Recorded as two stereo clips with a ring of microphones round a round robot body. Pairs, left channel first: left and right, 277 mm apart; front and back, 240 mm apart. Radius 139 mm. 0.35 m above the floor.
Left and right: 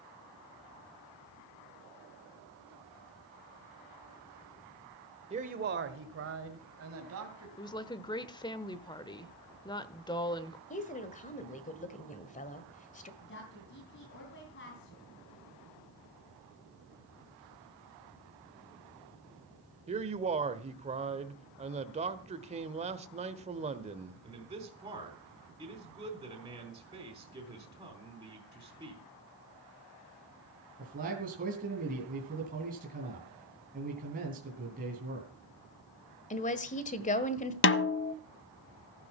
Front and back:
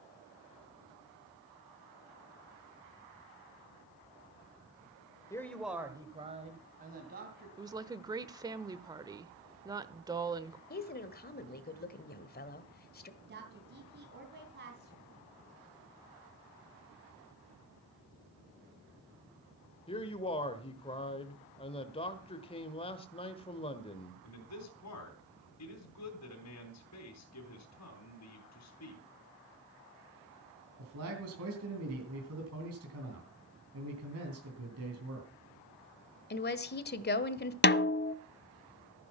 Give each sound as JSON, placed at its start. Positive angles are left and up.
{"t": 5.3, "sound": "a man speaking", "azimuth_deg": -60, "distance_m": 1.5}
{"t": 7.6, "sound": "a woman speaking", "azimuth_deg": 135, "distance_m": 0.8}
{"t": 10.7, "sound": "a woman speaking", "azimuth_deg": 35, "distance_m": 1.7}
{"t": 13.2, "sound": "a woman speaking", "azimuth_deg": 140, "distance_m": 3.0}
{"t": 19.9, "sound": "a man speaking", "azimuth_deg": -45, "distance_m": 1.3}
{"t": 24.2, "sound": "a man speaking", "azimuth_deg": -15, "distance_m": 3.5}
{"t": 30.8, "sound": "a man speaking", "azimuth_deg": -150, "distance_m": 3.5}
{"t": 36.3, "sound": "a woman speaking", "azimuth_deg": 35, "distance_m": 1.4}
{"t": 37.6, "sound": "a snare drum", "azimuth_deg": 45, "distance_m": 0.6}